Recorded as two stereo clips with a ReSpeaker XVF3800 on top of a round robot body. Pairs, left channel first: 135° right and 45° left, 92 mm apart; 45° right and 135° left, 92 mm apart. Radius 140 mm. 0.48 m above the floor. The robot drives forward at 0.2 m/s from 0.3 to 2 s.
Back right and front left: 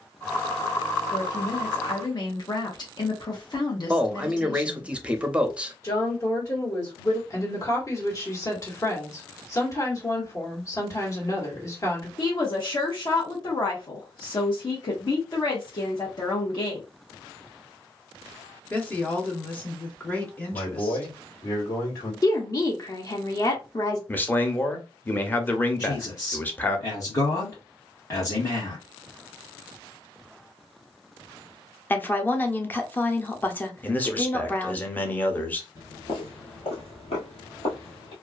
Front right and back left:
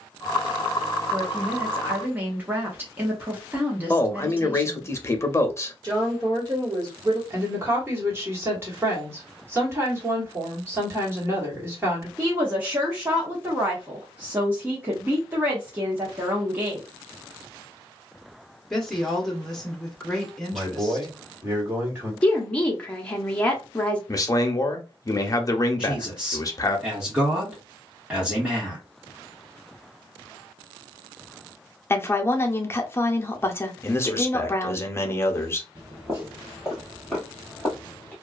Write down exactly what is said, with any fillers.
For a few minutes, I remained wrapped in the profoundest Oh, I mean a race with these paper boats. John Thornton was ridiculed. And in the copies which she sent to friends, sometimes one form, sometimes another, is found. He was a sure shot with the rifle, so's he could beat the Redskins at their own game. Bessie Alden listened with great interest. My boy, we are going to... Dear me, cried Henriette, rise... Miss Langmore, you may have the ring back. Jesus. It was Pat... As God, as a man. Then fry one onion cut fine in hot butter. In this respect, as in many others,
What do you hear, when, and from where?
1.1 s a woman speaking: 155° right, 0.9 m; by 4.9 s 160° right, 1.1 m
3.9 s a man speaking: 20° right, 0.8 m
5.8 s a woman speaking: 175° left, 1.6 m
7.3 s a woman speaking: 170° right, 1.9 m
12.2 s a woman speaking: 165° right, 1.1 m
18.7 s a woman speaking: 120° right, 1.1 m
20.5 s a man speaking: 170° right, 1.7 m
22.2 s a woman speaking: 115° right, 1.0 m
24.1 s a man speaking: 75° right, 0.8 m
25.8 s a man speaking: 155° right, 1.5 m
31.9 s a woman speaking: 85° right, 0.8 m
33.8 s a man speaking: 80° right, 0.9 m
35.8 s footsteps: straight behind, 0.7 m; by 38.1 s 115° right, 1.4 m